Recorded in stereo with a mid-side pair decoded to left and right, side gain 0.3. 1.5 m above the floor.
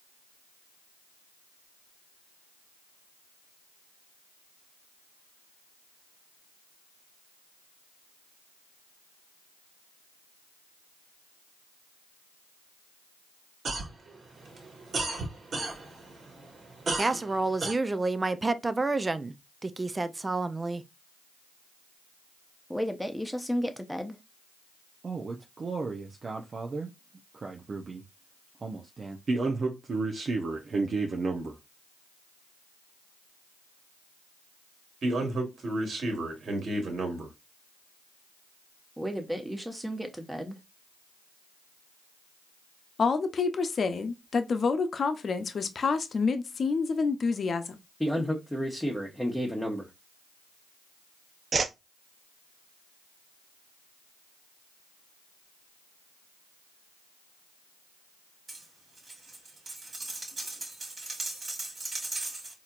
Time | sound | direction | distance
13.7 | a cough | 60° right | 1.8 m
17.0 | a woman speaking | 30° right | 0.5 m
22.7 | a woman speaking | 5° left | 0.9 m
25.0 | a man speaking | 50° right | 0.7 m
29.3 | a man speaking | 60° right | 0.8 m
35.0 | a man speaking | 65° right | 1.7 m
39.0 | a woman speaking | 10° right | 1.3 m
43.0 | a woman speaking | 55° left | 0.7 m
48.0 | a man speaking | straight ahead | 1.2 m
51.5 | a whoosh | 55° right | 0.5 m
58.5 | cutlery clinking | 45° right | 1.9 m